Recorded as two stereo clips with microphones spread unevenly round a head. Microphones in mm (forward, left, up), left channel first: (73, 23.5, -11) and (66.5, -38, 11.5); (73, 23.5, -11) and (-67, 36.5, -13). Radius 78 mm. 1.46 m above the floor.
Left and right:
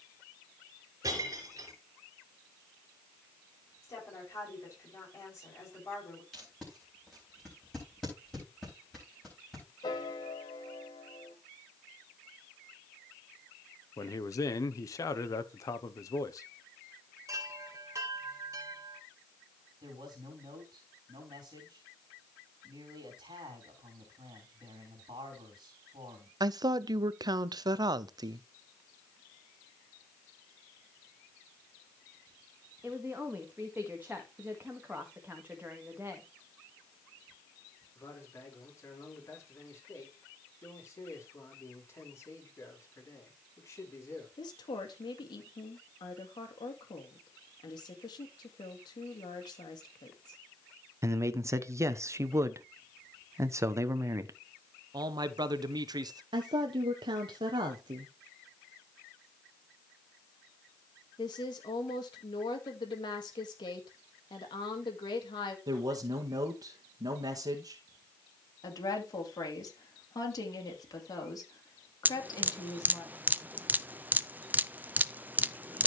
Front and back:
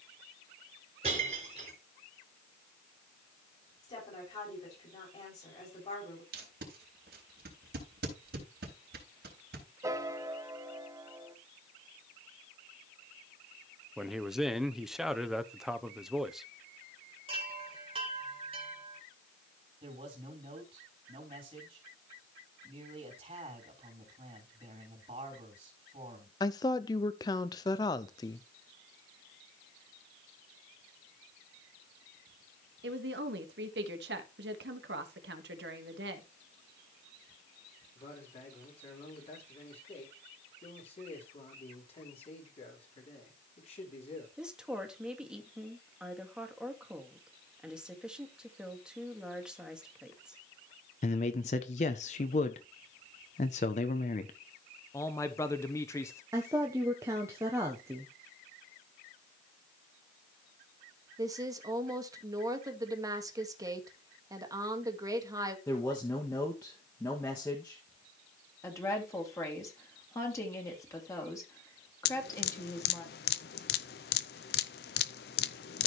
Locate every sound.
1.0 s breaking glass: 130° right, 4 m
3.8 s a woman speaking: 40° left, 6.5 m
6.3 s tape being pulled: 175° left, 4 m
9.8 s a piano: 115° left, 1.0 m
14.0 s a man speaking: 90° left, 0.9 m
17.3 s a chime: 130° right, 2.5 m
19.8 s a man speaking: 130° right, 4 m
26.4 s a woman speaking: 70° right, 0.5 m
32.8 s a woman speaking: 170° right, 1.7 m
38.0 s a man speaking: 40° left, 4.5 m
44.4 s a woman speaking: 90° left, 2 m
51.0 s a man speaking: 55° right, 0.7 m
54.9 s a man speaking: 80° right, 0.9 m
56.3 s a woman speaking: 110° right, 1.0 m
61.2 s a woman speaking: 110° left, 2 m
65.7 s a man speaking: 85° right, 1.4 m
68.6 s a woman speaking: 65° left, 3 m
72.0 s dripping: 25° right, 0.6 m